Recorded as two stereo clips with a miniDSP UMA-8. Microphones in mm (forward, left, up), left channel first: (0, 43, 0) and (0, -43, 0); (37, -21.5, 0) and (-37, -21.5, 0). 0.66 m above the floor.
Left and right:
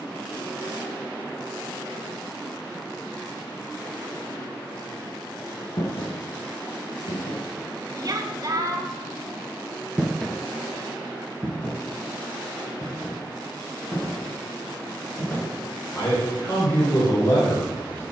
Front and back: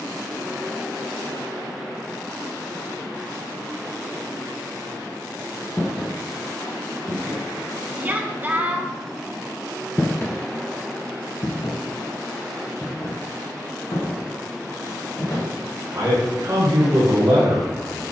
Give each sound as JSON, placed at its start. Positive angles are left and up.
{"t": 5.8, "sound": "footsteps", "azimuth_deg": 60, "distance_m": 1.4}
{"t": 8.0, "sound": "a woman speaking", "azimuth_deg": -120, "distance_m": 1.0}
{"t": 10.0, "sound": "footsteps", "azimuth_deg": 10, "distance_m": 0.6}
{"t": 15.9, "sound": "a man speaking", "azimuth_deg": 145, "distance_m": 2.0}